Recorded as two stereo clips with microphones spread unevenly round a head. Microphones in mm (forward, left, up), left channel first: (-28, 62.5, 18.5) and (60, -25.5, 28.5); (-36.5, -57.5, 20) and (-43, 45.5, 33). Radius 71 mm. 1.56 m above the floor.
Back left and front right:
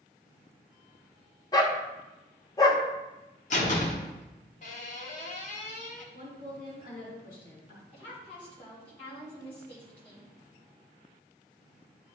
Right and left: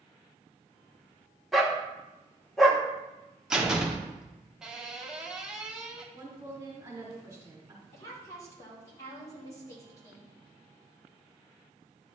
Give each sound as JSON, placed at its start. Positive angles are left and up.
{"t": 1.5, "sound": "a dog barking", "azimuth_deg": 165, "distance_m": 1.0}
{"t": 3.5, "sound": "a door slam", "azimuth_deg": 175, "distance_m": 1.4}
{"t": 6.1, "sound": "a woman speaking", "azimuth_deg": 155, "distance_m": 3.5}
{"t": 7.9, "sound": "a woman speaking", "azimuth_deg": -145, "distance_m": 4.0}